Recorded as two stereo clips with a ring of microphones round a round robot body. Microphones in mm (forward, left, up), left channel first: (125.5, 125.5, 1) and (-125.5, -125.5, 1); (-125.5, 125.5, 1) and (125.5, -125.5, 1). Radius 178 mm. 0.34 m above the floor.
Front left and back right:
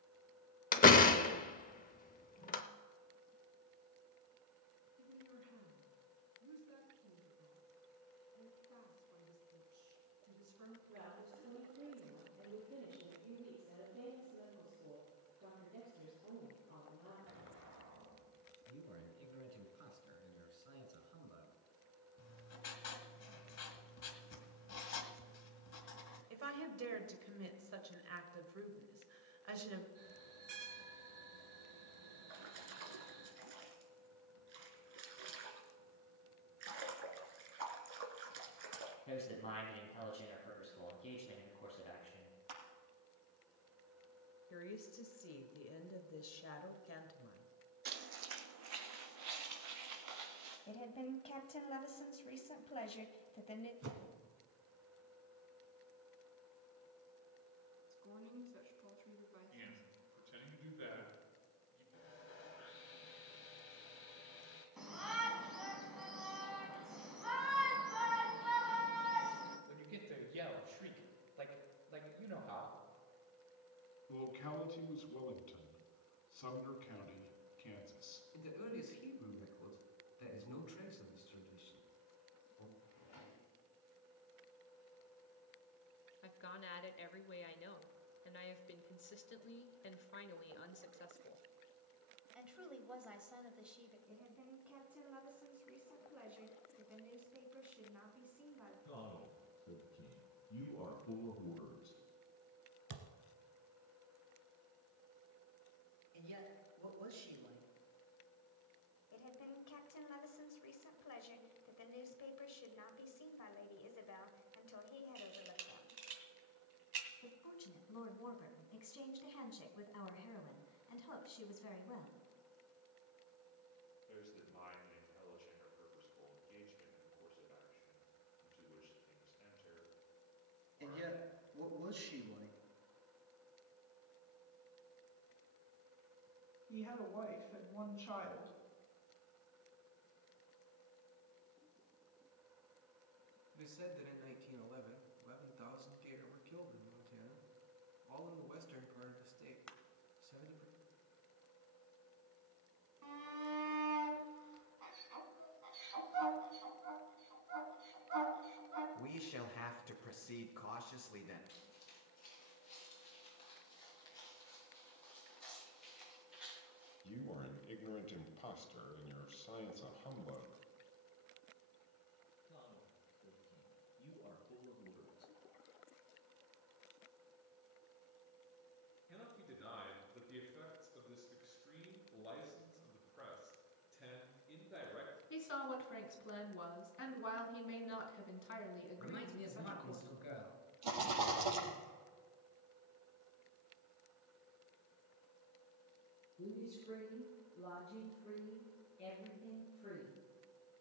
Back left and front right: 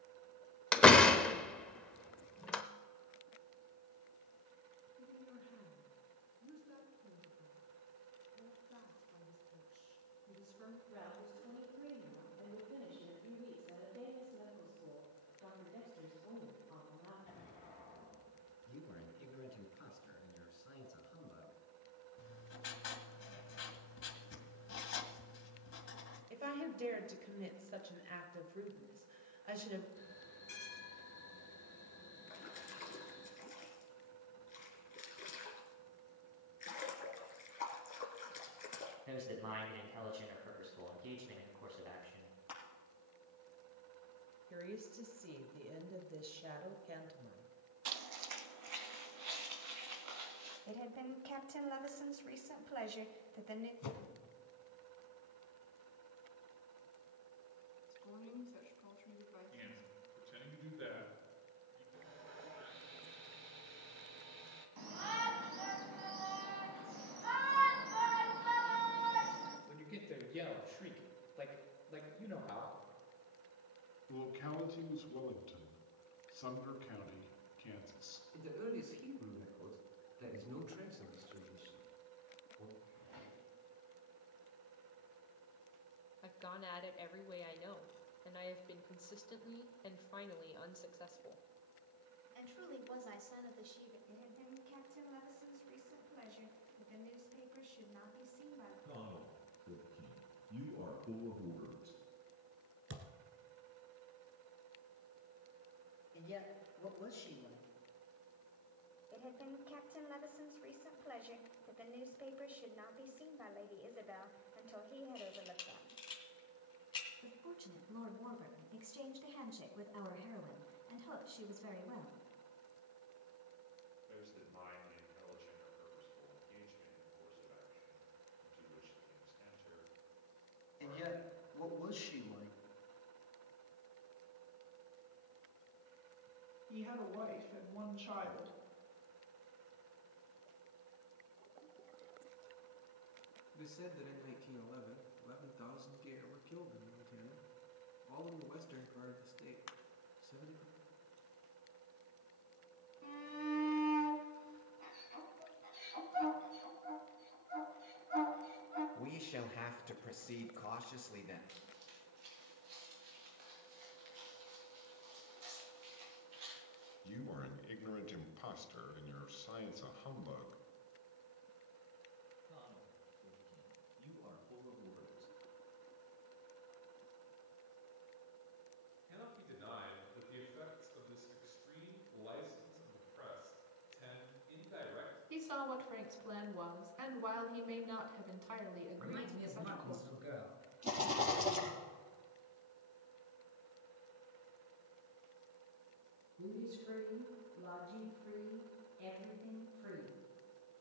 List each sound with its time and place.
0.7 s a door slam: 55° left, 0.8 m
5.0 s a woman speaking: 95° right, 4.5 m
10.9 s a woman speaking: 65° right, 6.5 m
17.3 s an explosion: 155° right, 4 m
18.7 s a man speaking: 165° right, 4 m
22.2 s writing: 85° left, 1.9 m
26.3 s a woman speaking: 105° right, 1.9 m
29.9 s a bell: 140° right, 4 m
32.3 s a splash: 155° right, 2 m
39.1 s a man speaking: 25° right, 3 m
42.5 s crushing: 130° right, 4.5 m
44.5 s a woman speaking: 10° left, 1.2 m
47.9 s footsteps: 70° right, 0.7 m; by 50.6 s 95° right, 3 m
50.7 s a woman speaking: 25° right, 1.6 m
53.8 s a whoosh: 170° left, 2 m
57.9 s a woman speaking: 170° left, 3 m
59.5 s a man speaking: 100° right, 5.5 m
61.9 s sawing: 5° right, 2.0 m
64.8 s a shout: 45° right, 3 m
69.7 s a man speaking: 135° right, 5.5 m
74.1 s a man speaking: 90° left, 2 m
78.3 s a man speaking: 5° left, 4 m
82.8 s a drawer: 10° right, 5.5 m
86.2 s a woman speaking: 70° left, 0.9 m
92.3 s a woman speaking: 50° right, 1.9 m
94.1 s a woman speaking: 50° right, 3.5 m
98.8 s a man speaking: 15° left, 4 m
102.9 s a thud: 100° right, 1.5 m
106.1 s a man speaking: 145° right, 4.5 m
109.1 s a woman speaking: 40° left, 1.6 m
115.2 s a camera shutter: 150° right, 2.5 m
117.2 s a woman speaking: straight ahead, 2.5 m
124.1 s a man speaking: 25° right, 7 m
130.8 s a man speaking: 165° left, 3 m
136.7 s a woman speaking: 35° right, 4 m
143.5 s a man speaking: 145° right, 3 m
149.7 s crushing: 130° left, 0.9 m
153.0 s a shout: 110° right, 3.5 m
158.9 s a man speaking: 75° left, 1.2 m
161.5 s footsteps: 20° right, 6 m; by 166.9 s 50° right, 7 m
167.0 s a man speaking: 115° left, 1.8 m
172.5 s a man speaking: 15° right, 4 m
179.1 s a man speaking: 45° right, 4.5 m
185.3 s a woman speaking: 10° right, 3 m
189.0 s a man speaking: 5° left, 4.5 m
190.8 s a rattle: 115° right, 5.5 m
196.4 s a woman speaking: 30° right, 6 m